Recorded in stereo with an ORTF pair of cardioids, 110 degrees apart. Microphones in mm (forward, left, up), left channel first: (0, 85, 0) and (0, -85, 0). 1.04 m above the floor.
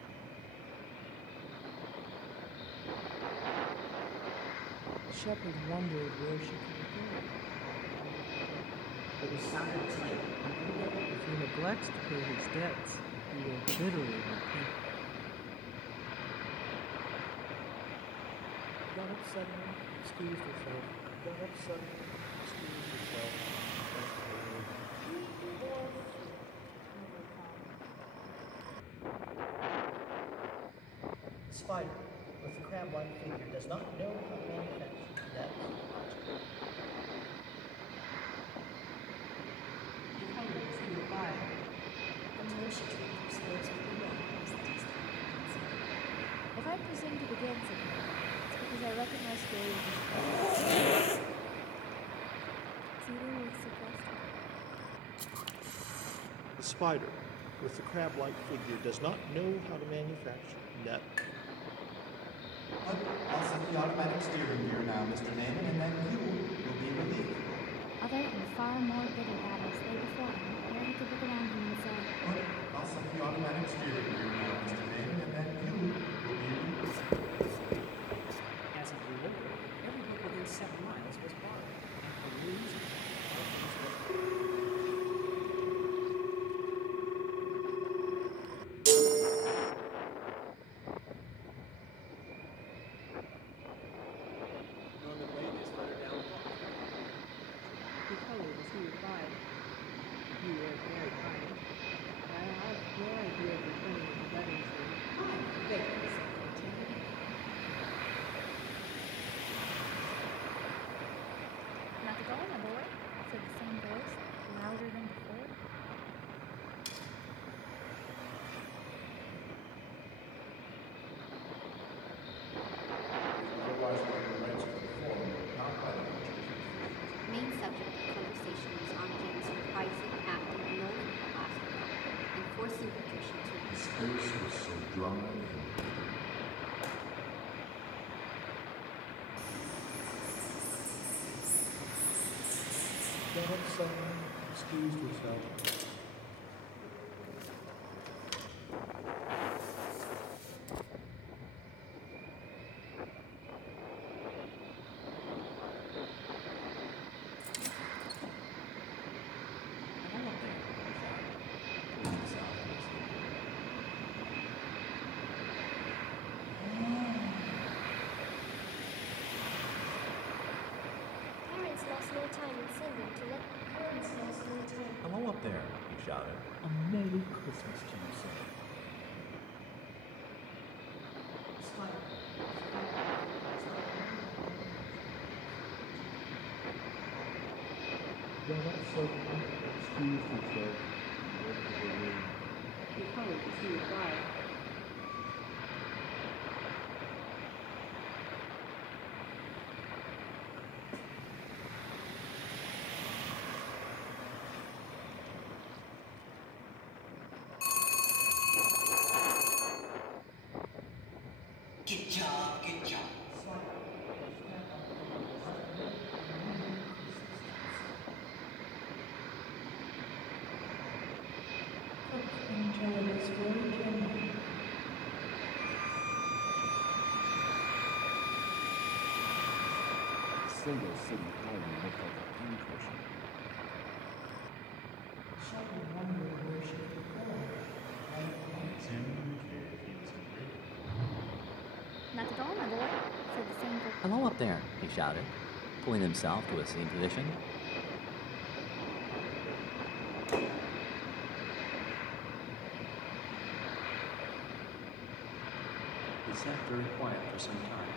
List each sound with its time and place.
5.1 s a woman speaking: 60° right, 0.7 m; by 8.8 s 65° left, 2.5 m
9.2 s a man speaking: 5° left, 9 m
11.1 s a woman speaking: 10° right, 0.6 m
13.7 s a clunk: 5° left, 0.8 m
18.9 s a man speaking: 30° right, 1.0 m
21.2 s a man speaking: 5° right, 1.8 m
25.0 s a woman speaking: 30° left, 3.5 m
31.5 s a man speaking: 5° left, 4.5 m
35.2 s tapping: 40° left, 2.5 m
40.2 s a woman speaking: 5° left, 7 m
42.4 s a woman speaking: 40° left, 3.5 m
46.6 s a woman speaking: 15° left, 0.8 m
50.1 s a zipper: 35° left, 0.9 m
53.0 s a woman speaking: 10° right, 0.8 m
55.2 s a camera shutter: 30° right, 1.4 m
56.6 s a man speaking: 45° right, 0.7 m
61.2 s tapping: 25° left, 1.7 m
62.8 s a man speaking: 25° left, 6.5 m
68.0 s a woman speaking: 40° left, 1.1 m
72.2 s a man speaking: 10° left, 7.5 m
76.8 s writing: 20° right, 1.3 m
78.7 s a man speaking: 65° left, 2 m
84.1 s a ringtone: 30° left, 1.0 m
88.8 s a chime: 55° right, 0.6 m
95.0 s a man speaking: 20° left, 2.5 m
98.1 s a woman speaking: 60° right, 0.6 m
105.1 s a woman speaking: 60° left, 4.5 m
112.0 s a woman speaking: 60° right, 0.8 m
116.8 s cutlery clinking: 30° left, 4.5 m
123.3 s a man speaking: 65° left, 7.5 m
127.3 s a woman speaking: 5° left, 2 m
133.7 s a man speaking: straight ahead, 9 m
135.8 s an explosion: 40° left, 4 m
139.4 s a bird: 25° left, 6 m
143.3 s a man speaking: 60° left, 1.9 m
145.6 s dishes clattering: 65° left, 2.5 m
150.7 s tearing paper: 25° left, 0.8 m
157.4 s keys jangling: 5° left, 1.3 m
160.0 s a man speaking: 45° left, 3 m
162.0 s a thud: straight ahead, 6 m
166.4 s a blender: 30° left, 3 m
171.4 s a woman speaking: 5° right, 2.0 m
173.6 s a woman speaking: 50° left, 6.5 m
175.0 s a man speaking: 15° right, 1.6 m
176.6 s a man speaking: 35° left, 0.9 m
181.6 s a man speaking: 60° left, 9 m
188.4 s a man speaking: 20° left, 0.9 m
193.0 s a woman speaking: 10° left, 1.8 m
195.0 s a squeak: 65° left, 8 m
200.9 s a snare drum: 15° left, 1.4 m
207.6 s a phone ringing: 65° left, 1.4 m
211.9 s singing: 45° left, 4.5 m
213.2 s a man speaking: 70° left, 6.5 m
216.2 s a man speaking: 70° left, 9.5 m
222.1 s a woman speaking: 55° left, 6 m
225.6 s a violin: 60° left, 7.5 m
230.4 s a man speaking: 15° left, 1.4 m
235.3 s a woman speaking: 65° left, 7 m
238.5 s a man speaking: straight ahead, 9 m
240.7 s a whoosh: 5° right, 3 m
242.1 s a woman speaking: straight ahead, 0.7 m
244.0 s a man speaking: 25° left, 0.6 m
250.3 s a door slam: 15° left, 3 m
256.3 s a man speaking: 25° left, 3 m